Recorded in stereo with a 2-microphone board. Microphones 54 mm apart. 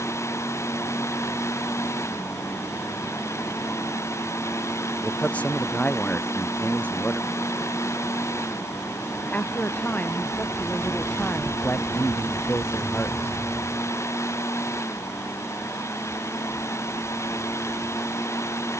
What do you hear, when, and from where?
5.0 s a man speaking: 20° left (ahead or behind)
9.3 s a woman speaking: 25° left (ahead or behind)
11.6 s a man speaking: 35° left (ahead or behind)